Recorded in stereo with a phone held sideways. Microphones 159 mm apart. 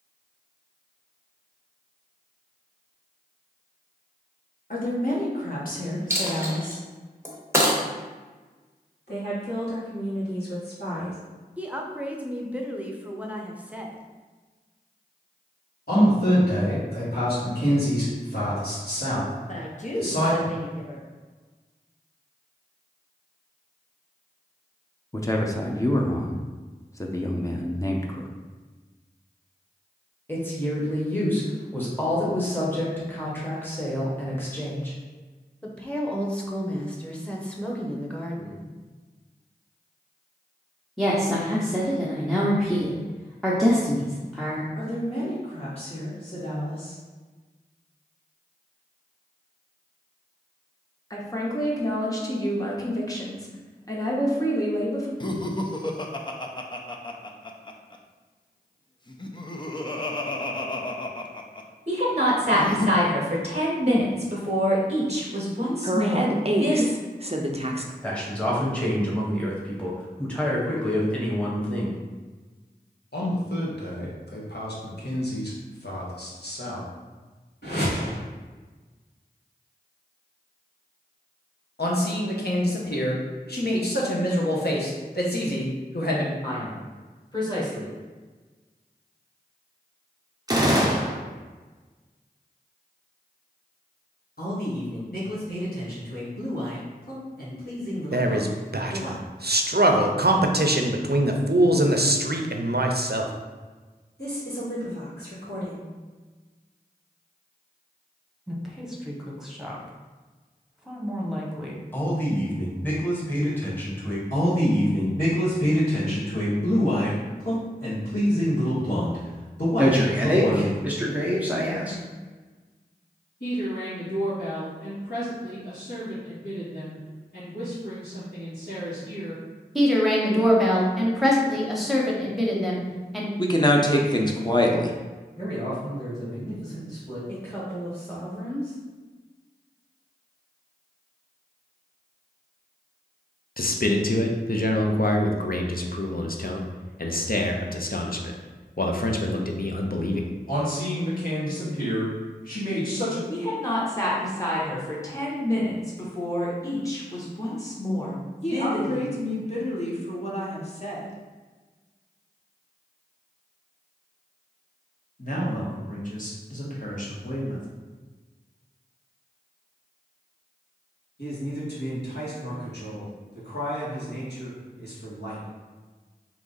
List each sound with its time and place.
4.7 s a woman speaking: 55° left (ahead or behind), 1.2 m
6.1 s a dropped coin: 15° right (ahead or behind), 0.8 m
9.1 s a woman speaking: 75° left (ahead or behind), 2.0 m
11.6 s a woman speaking: 10° right (ahead or behind), 0.6 m
15.9 s a man speaking: 70° left (ahead or behind), 1.7 m
19.5 s a woman speaking: 45° left (ahead or behind), 0.7 m
25.1 s a man speaking: 20° left (ahead or behind), 0.5 m
30.3 s a woman speaking: 10° left (ahead or behind), 0.9 m
35.6 s a woman speaking: 5° left (ahead or behind), 0.8 m
41.0 s a woman speaking: centre (ahead or behind), 0.7 m
44.8 s a woman speaking: 35° left (ahead or behind), 1.1 m
51.1 s a woman speaking: 20° left (ahead or behind), 0.9 m
55.2 s laughter: 30° left (ahead or behind), 0.5 m
61.9 s a woman speaking: 40° right (ahead or behind), 0.9 m
65.8 s a woman speaking: 40° right (ahead or behind), 0.5 m
68.0 s a man speaking: 5° left (ahead or behind), 1.1 m
73.1 s a man speaking: 80° left, 1.2 m
77.6 s a whoosh: 80° left, 1.9 m
81.8 s a man speaking: 75° left (ahead or behind), 1.0 m
86.4 s a man speaking: 25° left (ahead or behind), 1.5 m
90.5 s a gunshot: 25° right (ahead or behind), 0.7 m
94.4 s a man speaking: 60° left (ahead or behind), 1.5 m
98.1 s a man speaking: 70° right (ahead or behind), 0.5 m
104.2 s a woman speaking: 80° left, 1.9 m
108.5 s a woman speaking: centre (ahead or behind), 1.0 m
111.9 s a man speaking: 10° left (ahead or behind), 1.1 m
114.3 s a man speaking: 55° left (ahead or behind), 1.5 m
119.8 s a man speaking: 10° right (ahead or behind), 0.6 m
123.4 s a woman speaking: 80° left, 1.8 m
129.8 s a woman speaking: centre (ahead or behind), 1.0 m
133.4 s a man speaking: 25° left (ahead or behind), 0.6 m
135.4 s a man speaking: 20° left (ahead or behind), 1.7 m
137.3 s a woman speaking: 10° left (ahead or behind), 0.9 m
143.6 s a man speaking: 60° left (ahead or behind), 0.5 m
150.5 s a man speaking: 60° left (ahead or behind), 1.7 m
153.3 s a woman speaking: 20° left (ahead or behind), 0.9 m
158.4 s a woman speaking: 40° left (ahead or behind), 1.1 m
165.2 s a man speaking: 50° left (ahead or behind), 1.1 m
171.2 s a man speaking: 80° left, 1.7 m